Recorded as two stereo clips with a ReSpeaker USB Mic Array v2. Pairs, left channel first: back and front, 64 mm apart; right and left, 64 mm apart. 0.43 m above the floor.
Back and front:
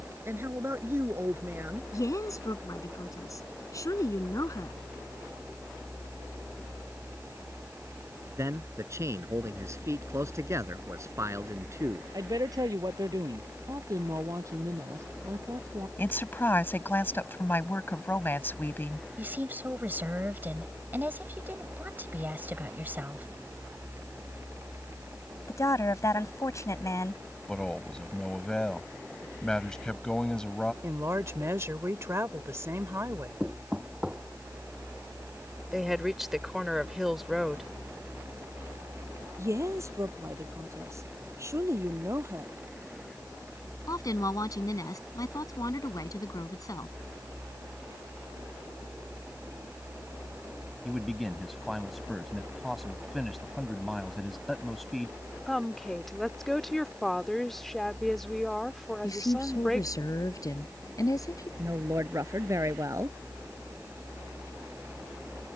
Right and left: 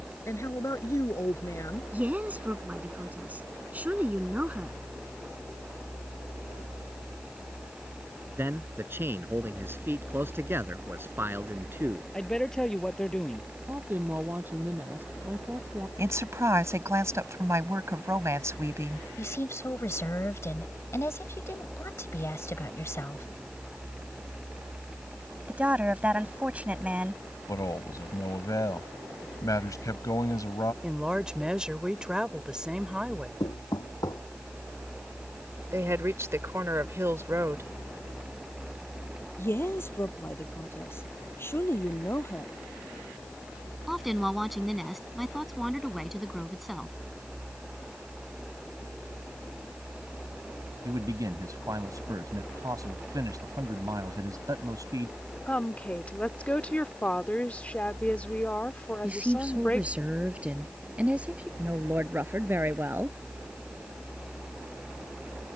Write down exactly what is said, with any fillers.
And how about you, old man? Yen spoke Lady Cortez. Surely you know her. Then the chain holding his feet close together was filed in two. I'd better tell you what they're doing. Often while watching the nest, I thought that... In surprise, I glanced up from my work of romance weaving. You seem so reserved and, and as if you didn't want to be asked about yourself. The daughter of that unfortunate man. But all was of no avail. Matters kept going as a rock. In large measure, we traveled the same highway. They had reached the corner of Hills Road. Yes, spoke Lady Cortez. Surely you know her. Often while watching the nest, my thoughts wandered away to the grove itself. He would begin his final spurt, and if possible, finish the hundred miles at his utmost speed. Come, Kate, let's go to your father's, shabby as we are, for as the sun so breaks... You seem so reserved, and, and as if you know Lord Rufford very well.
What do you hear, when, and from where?
0.3 s a woman speaking: 45° right; by 1.8 s 55° right
1.9 s a woman speaking: 155° left
8.4 s a man speaking: 35° left
12.1 s a man speaking: 10° right
13.7 s a woman speaking: 30° left
16.0 s a woman speaking: 130° left
19.2 s a woman speaking: 55° right
25.5 s a woman speaking: 155° left
27.5 s a man speaking: 105° right
30.8 s a woman speaking: 15° left
33.4 s knocking: 75° right
35.7 s a woman speaking: 85° left
39.4 s a woman speaking: 40° right
43.9 s a woman speaking: straight behind
50.9 s a man speaking: 90° left
55.5 s a woman speaking: 105° right
59.0 s a woman speaking: 160° left
61.6 s a woman speaking: 35° left